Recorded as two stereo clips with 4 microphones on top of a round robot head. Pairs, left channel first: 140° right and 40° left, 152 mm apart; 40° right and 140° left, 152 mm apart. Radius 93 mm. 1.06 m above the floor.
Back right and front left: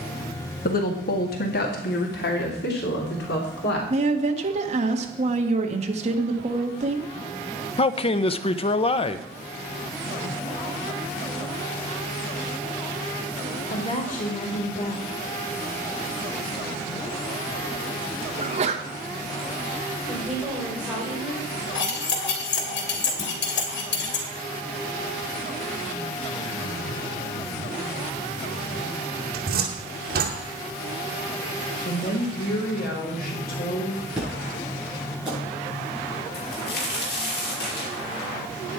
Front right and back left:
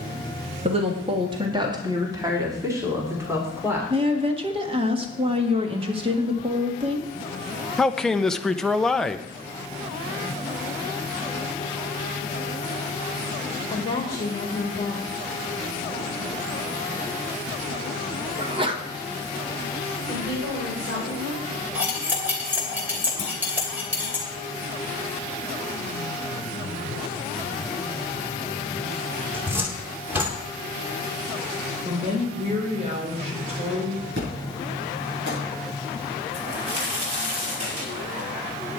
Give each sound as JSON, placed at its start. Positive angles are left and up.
{"t": 0.7, "sound": "a woman speaking", "azimuth_deg": -170, "distance_m": 1.4}
{"t": 3.9, "sound": "a woman speaking", "azimuth_deg": 85, "distance_m": 1.6}
{"t": 7.8, "sound": "a man speaking", "azimuth_deg": -125, "distance_m": 0.7}
{"t": 13.7, "sound": "a woman speaking", "azimuth_deg": -105, "distance_m": 2.5}
{"t": 18.4, "sound": "a sneeze", "azimuth_deg": 85, "distance_m": 1.5}
{"t": 20.1, "sound": "a woman speaking", "azimuth_deg": 120, "distance_m": 3.5}
{"t": 21.8, "sound": "cutlery clinking", "azimuth_deg": -140, "distance_m": 2.5}
{"t": 23.2, "sound": "a clunk", "azimuth_deg": -95, "distance_m": 2.5}
{"t": 29.3, "sound": "a cupboard door", "azimuth_deg": 65, "distance_m": 2.5}
{"t": 31.9, "sound": "a woman speaking", "azimuth_deg": -165, "distance_m": 4.5}
{"t": 34.2, "sound": "an explosion", "azimuth_deg": 125, "distance_m": 7.5}
{"t": 36.3, "sound": "a crack", "azimuth_deg": -170, "distance_m": 5.5}